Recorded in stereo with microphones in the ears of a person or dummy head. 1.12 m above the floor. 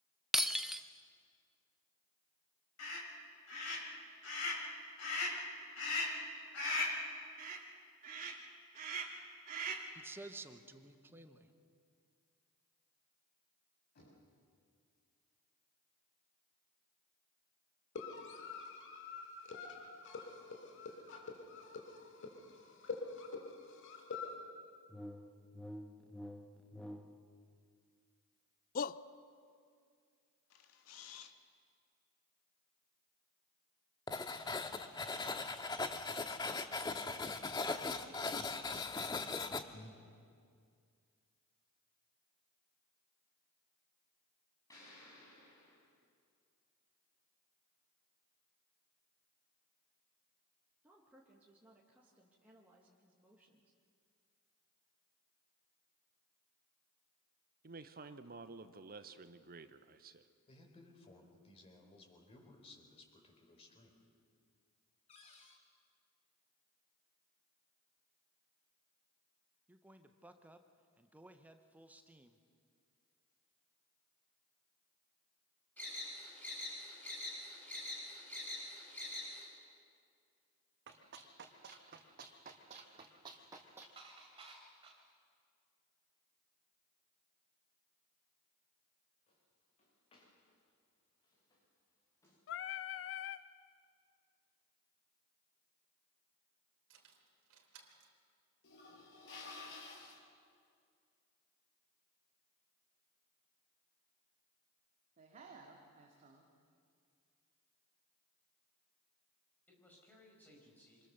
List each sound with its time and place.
0.3 s breaking glass: centre (ahead or behind), 0.6 m
2.8 s a scream: 85° left, 7.5 m
7.4 s a scream: 40° right (ahead or behind), 2.5 m
9.9 s a man speaking: 15° right (ahead or behind), 1.0 m
13.9 s knocking: 55° left (ahead or behind), 6.5 m
17.9 s a scream: 70° left (ahead or behind), 3 m
24.9 s a whoosh: centre (ahead or behind), 1.1 m
28.8 s a shout: 40° left (ahead or behind), 0.5 m
30.5 s a camera shutter: 85° left, 1.3 m
34.1 s writing: 25° left (ahead or behind), 0.8 m
39.7 s breathing: 70° left (ahead or behind), 4 m
44.7 s an explosion: 20° left (ahead or behind), 8.5 m
50.8 s a woman speaking: 10° right (ahead or behind), 1.7 m
57.6 s a man speaking: 45° right (ahead or behind), 0.9 m
60.5 s a man speaking: 30° left (ahead or behind), 5 m
65.1 s a cupboard door: 40° left (ahead or behind), 2.5 m
69.7 s a man speaking: 10° right (ahead or behind), 0.8 m
75.8 s an alarm: 10° left (ahead or behind), 7.5 m
80.9 s running footsteps: 65° right (ahead or behind), 3.5 m; by 83.9 s 10° right (ahead or behind), 2.5 m
84.0 s dishes clattering: 30° right (ahead or behind), 3 m
89.3 s footsteps: 40° left (ahead or behind), 8.5 m; by 92.4 s 15° left (ahead or behind), 7.5 m
92.5 s singing: 65° left (ahead or behind), 0.7 m
96.9 s keys jangling: 85° right, 2.5 m
98.6 s a toilet flushing: 65° left (ahead or behind), 5 m
105.2 s a man speaking: 40° right (ahead or behind), 2.5 m
109.7 s a man speaking: 10° left (ahead or behind), 5 m